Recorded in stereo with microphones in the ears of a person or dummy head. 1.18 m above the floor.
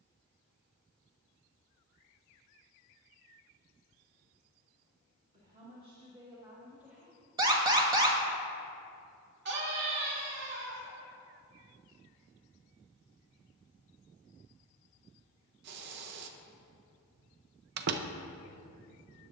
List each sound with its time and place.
5.3 s a woman speaking: 35° right (ahead or behind), 1.9 m; by 7.2 s centre (ahead or behind), 1.3 m
7.4 s an alarm: 20° right (ahead or behind), 1.4 m
9.4 s a scream: 65° right (ahead or behind), 3 m
15.6 s a hiss: 65° right (ahead or behind), 1.0 m
17.8 s a door slam: 60° right (ahead or behind), 0.7 m